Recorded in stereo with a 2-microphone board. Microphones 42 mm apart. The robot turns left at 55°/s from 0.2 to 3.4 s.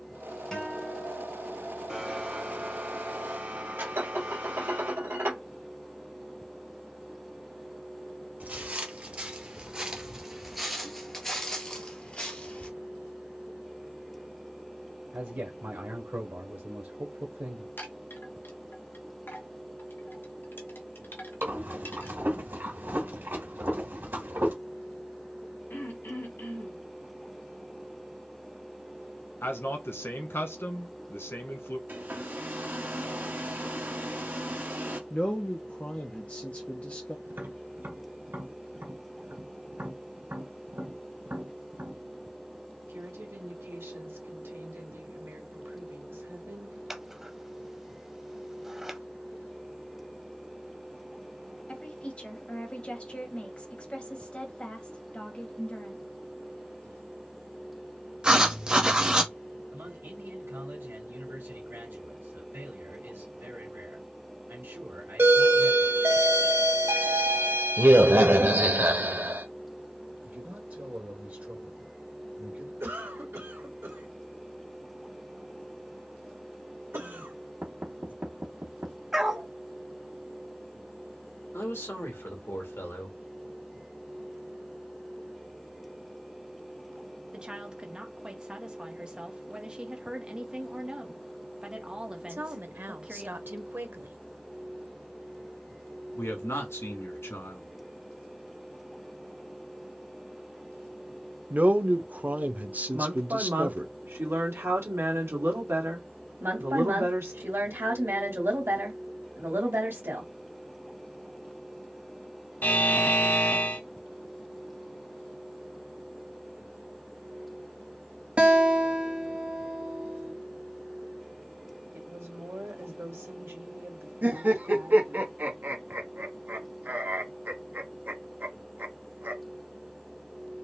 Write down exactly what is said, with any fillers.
As yet, my iron crowbar was the most hopeful thing. Has not the same custom, the same influence. No new crime had since been discovered. Curative indications contained in the American provings have been. Every feature or every gesture it makes expresses steadfast, dogged endurance. Among Indian college and university graduates, a failure is very rare. I'm sure I have not yet. You don't have any sister. Do not tell her of his trouble. I was sorry for the poor fellow. The child could not quite satisfy herself whether she had heard anything or no, but at all events, Solomon Owl stopped him quickly. We have not seen your child. No new crime had since month been by discovered. Month, she learned how to manage a little better. Month by month, better she learned how to manage a little better, and a little better still. Some genie of the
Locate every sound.
0.5 s a guitar: 160° left, 1.5 m; by 1.8 s 90° left, 1.5 m
1.9 s a blender: 15° right, 1.9 m; by 5.0 s 100° right, 1.9 m
4.0 s dishes clattering: 70° right (ahead or behind), 2 m
8.4 s footsteps: 40° right (ahead or behind), 1.7 m; by 12.7 s 30° left (ahead or behind), 1.8 m
15.1 s a man speaking: 65° right (ahead or behind), 1.0 m
17.8 s a chime: 55° left (ahead or behind), 1.1 m
21.4 s breathing: 55° right (ahead or behind), 1.8 m
25.7 s throat clearing: 65° left (ahead or behind), 1.5 m
29.4 s a man speaking: 70° left (ahead or behind), 1.0 m
31.9 s a hair dryer: 50° right (ahead or behind), 1.3 m
35.1 s a man speaking: 30° left (ahead or behind), 0.7 m
37.3 s tapping: 60° right (ahead or behind), 2 m
42.9 s a woman speaking: 80° right, 1.9 m
46.9 s scissors: 10° right (ahead or behind), 0.6 m
51.7 s a woman speaking: 25° left (ahead or behind), 1.5 m
58.2 s writing: 20° right (ahead or behind), 0.8 m
59.7 s a man speaking: 70° right (ahead or behind), 2 m
65.2 s a doorbell: 55° right (ahead or behind), 0.8 m
70.2 s a man speaking: 40° right (ahead or behind), 1.4 m
72.8 s a cough: 80° right, 2 m
77.6 s knocking: 45° right (ahead or behind), 0.6 m
79.1 s a dog barking: 10° right (ahead or behind), 1.2 m
81.5 s a man speaking: 70° left (ahead or behind), 1.6 m
87.3 s a woman speaking: 20° right (ahead or behind), 0.9 m
92.3 s a woman speaking: 55° right (ahead or behind), 0.9 m
96.2 s a man speaking: 80° left, 1.5 m
101.5 s a man speaking: 40° right (ahead or behind), 0.5 m
102.9 s a woman speaking: 80° right, 1.9 m
106.4 s a woman speaking: 85° right, 2 m
112.6 s a buzzer: 45° left (ahead or behind), 0.8 m
118.4 s a guitar: 30° right (ahead or behind), 0.9 m
121.9 s a woman speaking: 75° right (ahead or behind), 1.5 m
124.2 s laughter: 45° right (ahead or behind), 1.0 m